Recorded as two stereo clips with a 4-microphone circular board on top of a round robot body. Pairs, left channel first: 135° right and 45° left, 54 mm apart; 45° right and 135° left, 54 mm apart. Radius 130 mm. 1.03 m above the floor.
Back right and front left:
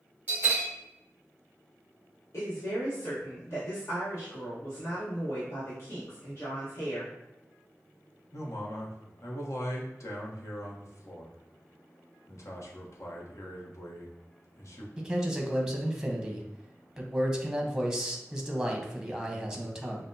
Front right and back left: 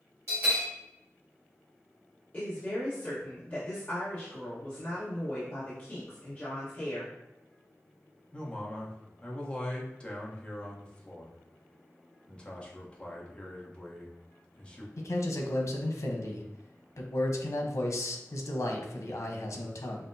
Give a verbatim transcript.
It is very certain that this Irish girl was not annoyed by the kinks in John's hair. No, Mama, I will lie down here on the floor, Natasha replied irritably. And she... He catches a glimpse of infinity, but words cannot voice his delight, for the eye has no tongue.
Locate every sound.
0.3 s a bell: 105° left, 1.0 m
2.3 s a woman speaking: 105° right, 1.3 m
8.3 s a man speaking: 115° right, 1.0 m
15.0 s a man speaking: 35° right, 0.8 m